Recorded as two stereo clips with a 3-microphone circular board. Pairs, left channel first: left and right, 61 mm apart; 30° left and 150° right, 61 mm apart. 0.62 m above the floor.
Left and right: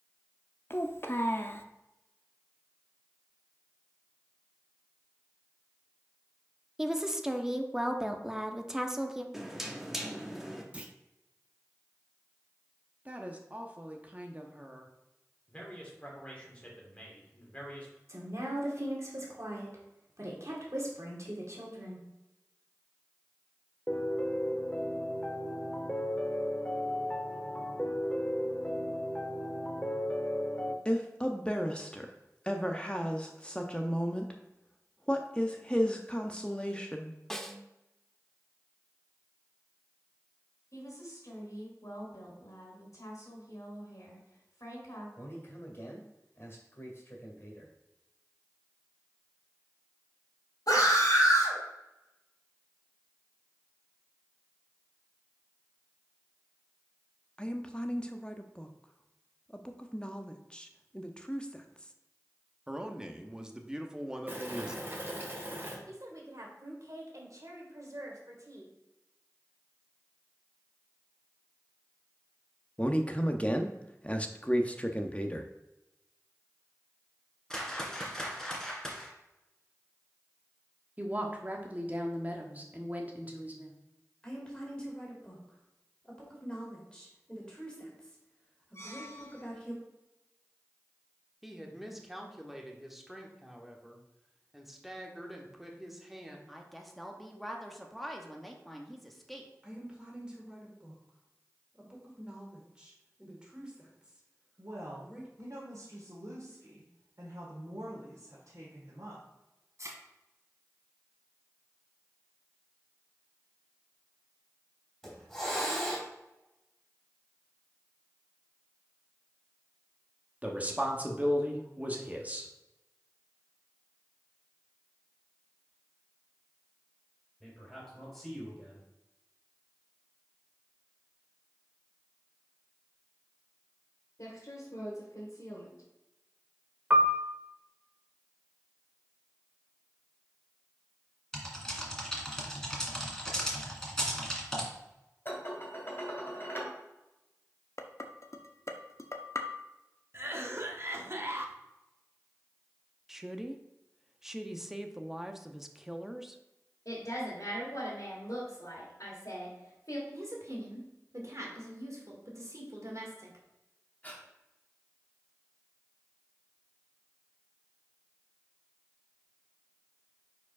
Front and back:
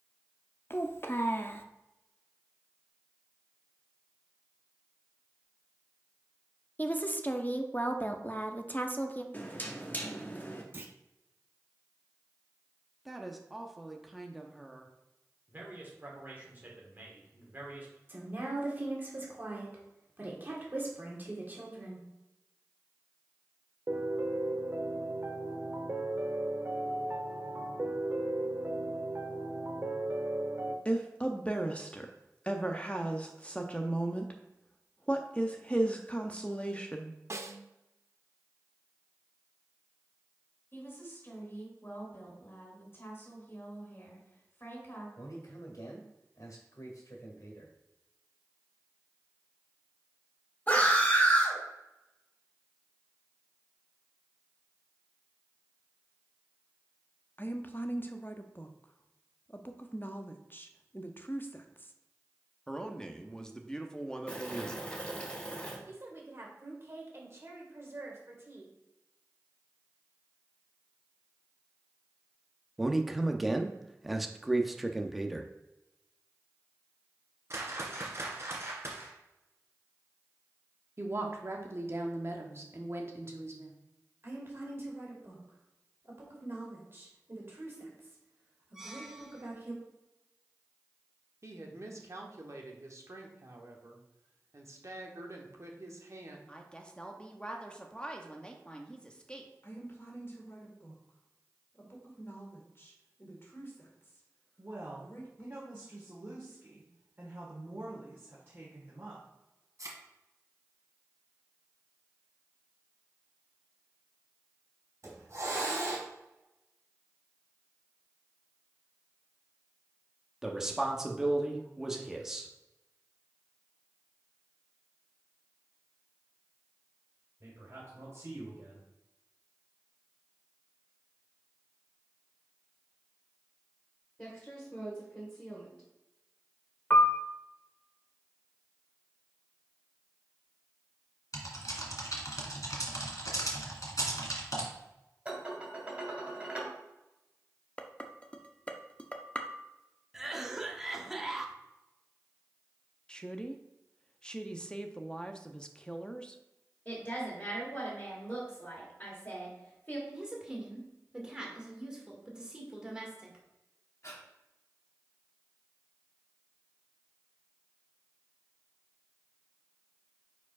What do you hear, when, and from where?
0.7 s a child speaking: 60° left, 0.7 m
6.8 s a woman speaking: 15° right, 0.6 m
9.3 s knocking: 10° right, 0.9 m
10.7 s a clunk: 140° right, 0.6 m
13.1 s a woman speaking: 65° right, 0.7 m
15.5 s a man speaking: 155° left, 1.9 m
18.1 s a woman speaking: 100° right, 2.0 m
23.9 s a piano: 160° left, 0.6 m
30.9 s a woman speaking: 50° left, 0.6 m
37.3 s a snare drum: 175° left, 0.5 m
40.7 s a woman speaking: 80° left, 3 m
45.2 s a man speaking: 45° left, 2 m
50.7 s a scream: 90° left, 2.5 m
57.4 s a woman speaking: 30° left, 0.6 m
62.7 s a man speaking: 30° right, 0.7 m
64.3 s boiling: 40° right, 1.6 m
65.9 s a woman speaking: 110° right, 1.8 m
72.8 s a man speaking: 125° left, 0.5 m
77.5 s a whoosh: 170° left, 1.7 m
81.0 s a woman speaking: 140° right, 1.2 m
84.2 s a woman speaking: 165° left, 2.5 m
88.7 s a squeak: 130° left, 1.1 m
91.4 s a woman speaking: 175° right, 1.1 m
96.5 s a woman speaking: straight ahead, 0.9 m
99.6 s a woman speaking: 15° right, 2 m
104.6 s a woman speaking: 100° right, 1.8 m
109.8 s a thud: 125° right, 1.5 m
115.0 s a hiss: 175° left, 3 m
120.4 s a man speaking: 75° right, 1.0 m
127.4 s a man speaking: 175° left, 3 m
134.2 s a woman speaking: 95° left, 1.8 m
136.9 s a piano: 30° right, 0.5 m
141.3 s typing on a keyboard: 10° left, 1.8 m
145.2 s dishes clattering: 140° left, 2.5 m
147.8 s dishes clattering: 95° left, 0.6 m
150.1 s a cough: 70° right, 0.9 m
153.1 s a woman speaking: 20° right, 0.5 m
156.8 s a woman speaking: 90° left, 2.5 m
160.1 s a woman speaking: 75° right, 1.8 m
164.0 s breathing: 35° left, 1.3 m